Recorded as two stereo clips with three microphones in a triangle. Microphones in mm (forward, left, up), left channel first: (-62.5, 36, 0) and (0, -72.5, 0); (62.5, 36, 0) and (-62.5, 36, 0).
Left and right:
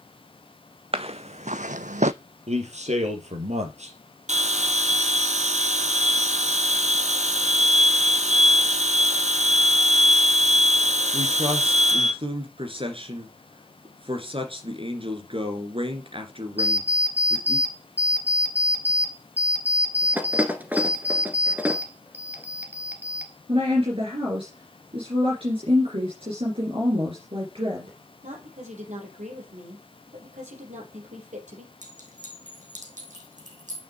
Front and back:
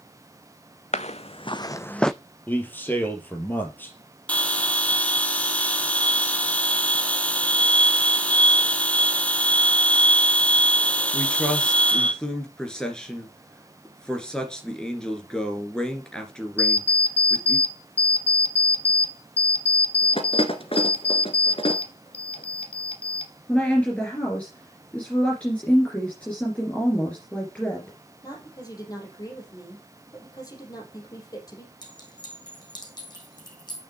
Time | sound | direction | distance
0.9 | footsteps | 20° right | 0.7 m
2.5 | a man speaking | 70° right | 2.5 m
4.3 | a bell | 80° right | 1.0 m
11.1 | a man speaking | 80° right | 2 m
16.6 | an alarm clock | 10° left | 1.3 m
23.5 | a woman speaking | 75° right | 2.5 m
28.2 | a woman speaking | 55° right | 4 m
31.8 | a clink | 50° right | 3.5 m